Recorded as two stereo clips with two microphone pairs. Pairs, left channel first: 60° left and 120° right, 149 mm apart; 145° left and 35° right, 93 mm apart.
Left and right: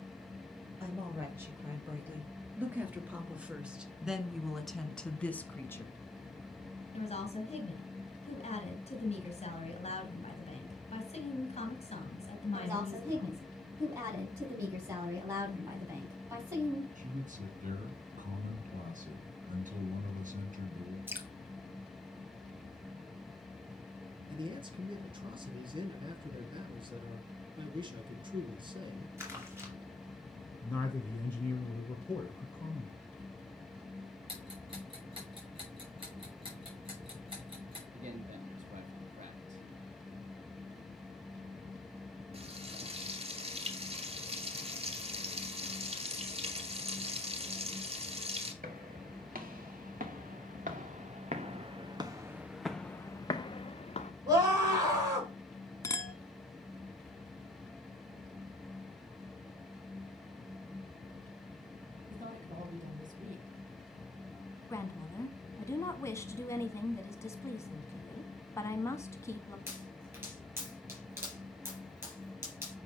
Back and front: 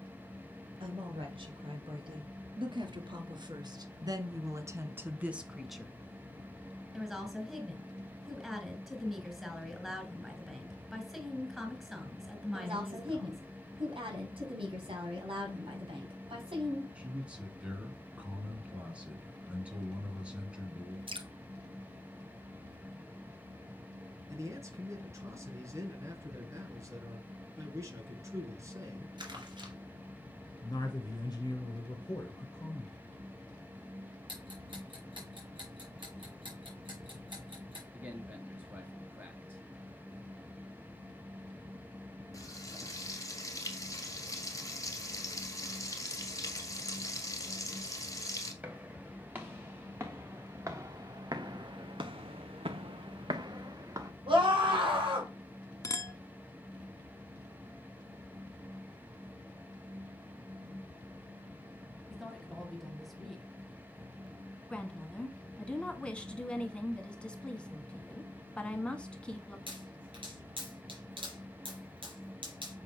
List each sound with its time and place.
0.8 s a woman speaking: 45° right, 3 m; by 6.0 s 70° left, 1.0 m
6.9 s a woman speaking: 55° left, 2 m
12.5 s a woman speaking: 55° right, 4.5 m
16.9 s a man speaking: 105° right, 3 m
21.1 s dripping: 45° right, 1.2 m
24.3 s a man speaking: 75° right, 2 m
29.2 s crumpling: 50° right, 2.5 m
30.6 s a man speaking: 135° left, 1.4 m
34.3 s ticking: 65° right, 5 m
37.9 s a man speaking: 100° right, 2 m
42.3 s frying: 165° right, 1.7 m
48.6 s footsteps: 105° right, 2.5 m; by 54.1 s 15° left, 1.2 m
54.3 s a scream: 55° right, 6 m
55.8 s a clink: 120° left, 0.8 m
62.1 s a woman speaking: 120° right, 2.5 m
64.7 s a woman speaking: 85° left, 1.1 m
69.7 s a pop: 50° right, 4.5 m